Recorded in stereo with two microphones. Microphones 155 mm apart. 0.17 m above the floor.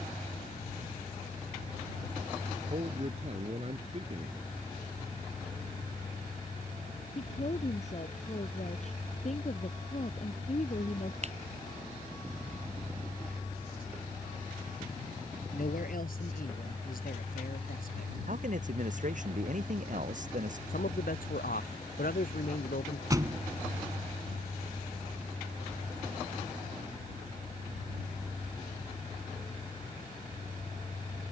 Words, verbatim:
Hold your tongue when I'm speaking. He killed himself, poor wretch. Think of the cough and fever he must... Nowhere else in England is there a fairer prospect. How can its administration be anything else than as some of the bets were off, but others remained open?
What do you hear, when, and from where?
2.7 s a man speaking: 40° right (ahead or behind)
7.2 s a woman speaking: 45° left (ahead or behind)
11.2 s scissors: 45° right (ahead or behind)
15.5 s a man speaking: 70° left (ahead or behind)
18.3 s a man speaking: 55° right (ahead or behind)
20.7 s a man speaking: 70° left (ahead or behind)
23.1 s a thud: 25° right (ahead or behind)